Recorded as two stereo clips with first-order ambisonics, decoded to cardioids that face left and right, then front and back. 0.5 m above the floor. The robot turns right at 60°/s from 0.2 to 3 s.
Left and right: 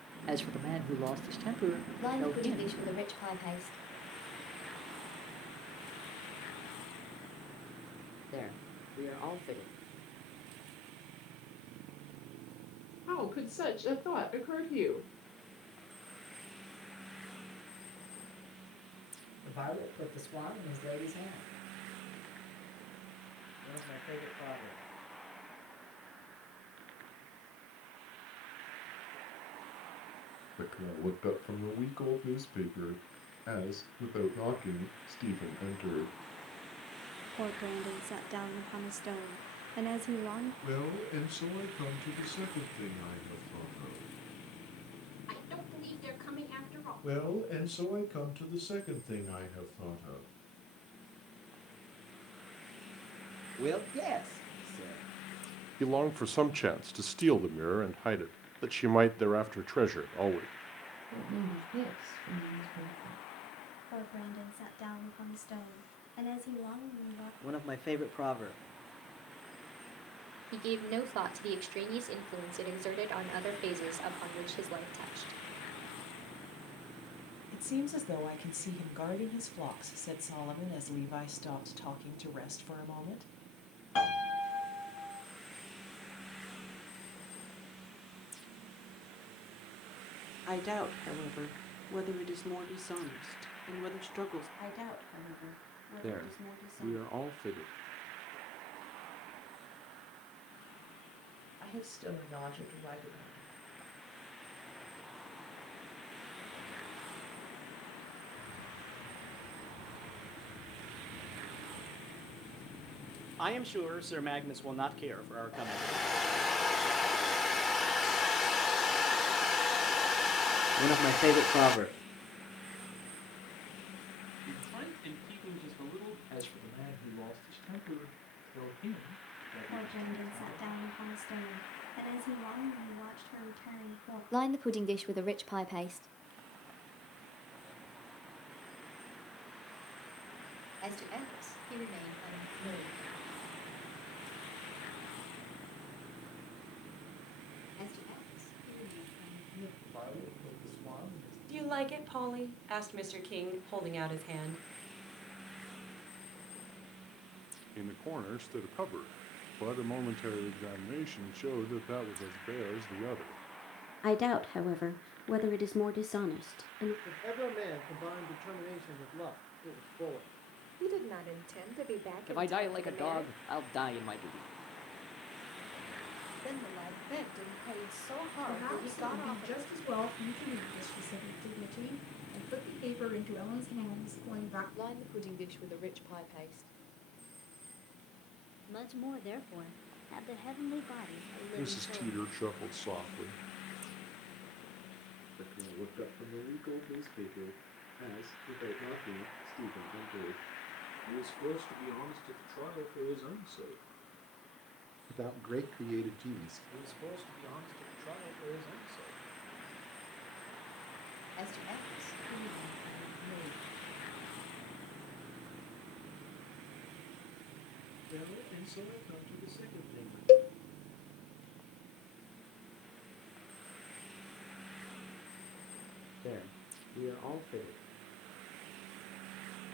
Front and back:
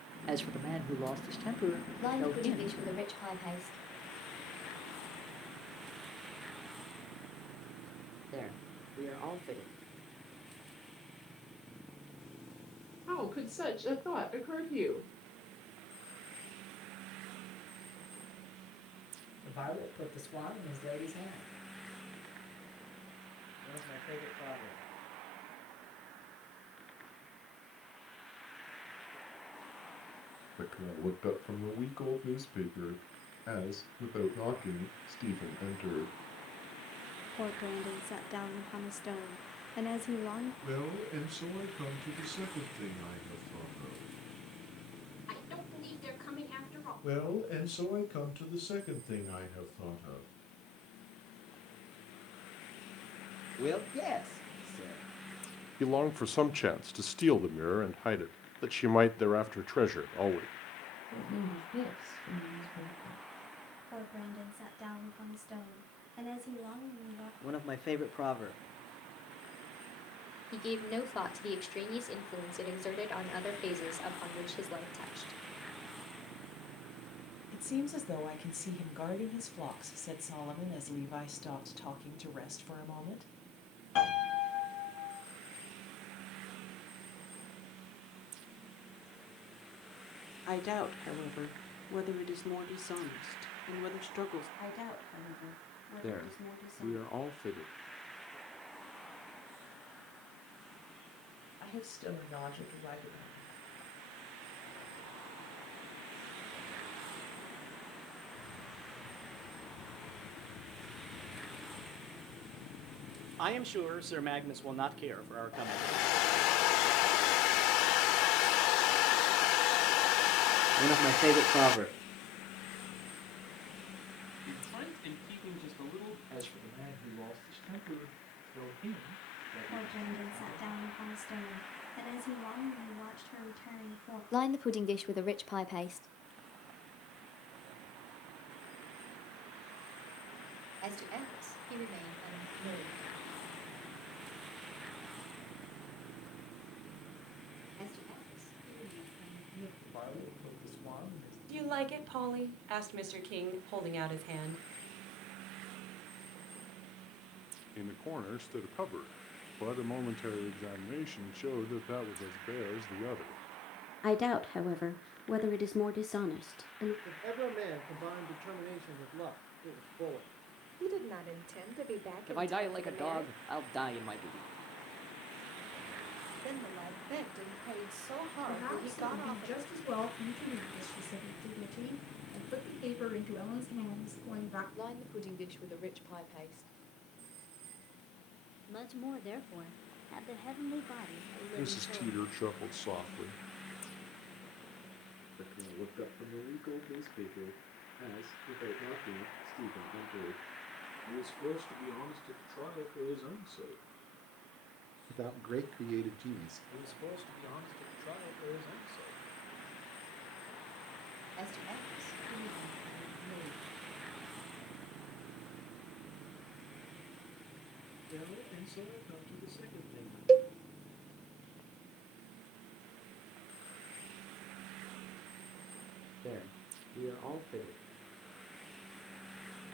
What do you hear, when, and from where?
0.3 s a man speaking: 145° right, 0.9 m; by 2.8 s 10° left, 0.9 m
2.0 s a woman speaking: 20° left, 3 m; by 3.8 s 80° left, 3 m
8.3 s a man speaking: 125° left, 1.6 m
13.1 s a woman speaking: 85° left, 1.9 m
19.4 s a man speaking: 45° left, 7 m
23.6 s a man speaking: 70° left, 2.5 m
30.6 s a man speaking: 50° left, 2.5 m
37.4 s a woman speaking: 50° right, 0.9 m
40.6 s a man speaking: 105° left, 4 m
45.3 s a woman speaking: 45° left, 7 m
47.0 s a man speaking: 30° left, 2.5 m
53.6 s a man speaking: 35° right, 1.3 m
55.8 s a man speaking: 35° right, 0.7 m
61.1 s a woman speaking: 55° right, 2.5 m
63.9 s a woman speaking: 90° left, 4 m
67.4 s a man speaking: 25° left, 1.0 m
70.5 s a woman speaking: 70° right, 1.7 m
77.5 s a woman speaking: 60° left, 2.5 m
84.0 s a piano: 45° left, 3.5 m
90.5 s a woman speaking: 10° left, 1.4 m
94.6 s a woman speaking: 40° left, 3 m
96.0 s a man speaking: 30° right, 1.0 m
101.6 s a woman speaking: 20° left, 3 m
108.3 s a camera shutter: 50° left, 4.5 m
113.4 s a man speaking: 165° right, 1.2 m
115.5 s a hair dryer: 15° left, 0.7 m
120.8 s a man speaking: 105° left, 1.4 m
124.5 s a man speaking: 20° left, 4.5 m
126.3 s a man speaking: 115° left, 4 m
129.7 s a woman speaking: 55° left, 4.5 m
134.3 s a woman speaking: straight ahead, 0.7 m
140.8 s a woman speaking: 170° right, 3 m
147.8 s a woman speaking: 110° left, 5.5 m
149.8 s a man speaking: 5° right, 2.5 m
151.5 s a woman speaking: 150° right, 2.5 m
157.8 s a man speaking: 55° right, 0.7 m
164.0 s a woman speaking: 55° left, 0.9 m
167.1 s a man speaking: 170° right, 1.4 m
170.8 s a woman speaking: 125° right, 1.7 m
172.3 s a man speaking: 110° left, 0.8 m
176.4 s a woman speaking: 155° left, 3 m
178.5 s a woman speaking: 50° left, 6.5 m
184.7 s a woman speaking: 65° left, 1.6 m
188.7 s a woman speaking: 55° left, 1.1 m
191.6 s a man speaking: 5° left, 1.1 m
195.4 s a man speaking: 45° left, 6 m
201.1 s a man speaking: 75° left, 5.5 m
205.1 s a man speaking: 160° right, 1.5 m
206.7 s a man speaking: 15° right, 2.5 m
211.4 s a woman speaking: 120° left, 3 m
218.1 s a man speaking: 55° left, 6 m
220.3 s a cowbell: 110° left, 0.6 m
226.2 s a man speaking: 120° left, 1.5 m